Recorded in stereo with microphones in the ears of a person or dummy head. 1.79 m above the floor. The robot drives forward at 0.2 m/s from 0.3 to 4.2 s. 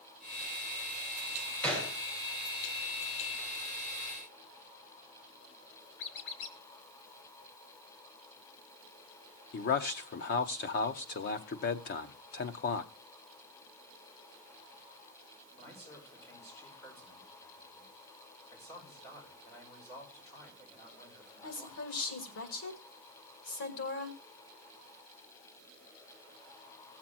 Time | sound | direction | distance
1.6 | a gunshot | 15° left (ahead or behind) | 5 m
6.0 | a squeak | 50° left (ahead or behind) | 1.4 m
9.5 | a man speaking | 45° left (ahead or behind) | 0.7 m
15.6 | a man speaking | 25° left (ahead or behind) | 5.5 m
21.4 | a woman speaking | 75° left (ahead or behind) | 2.5 m